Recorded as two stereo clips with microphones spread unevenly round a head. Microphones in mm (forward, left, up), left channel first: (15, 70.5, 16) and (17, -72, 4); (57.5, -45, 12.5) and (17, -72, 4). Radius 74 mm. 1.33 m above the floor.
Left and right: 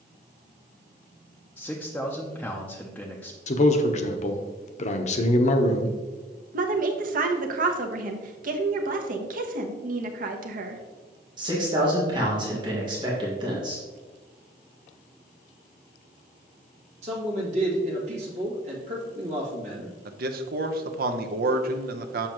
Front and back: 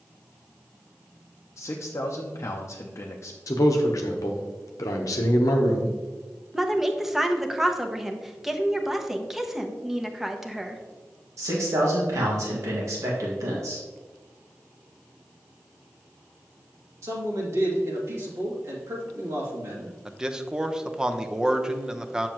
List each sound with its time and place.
1.6 s a man speaking: 10° left, 0.7 m
3.5 s a man speaking: 50° left, 0.9 m
6.5 s a woman speaking: 60° right, 1.1 m
11.4 s a man speaking: 150° right, 1.8 m
17.0 s a man speaking: 135° right, 2.5 m
20.1 s a man speaking: 65° right, 0.8 m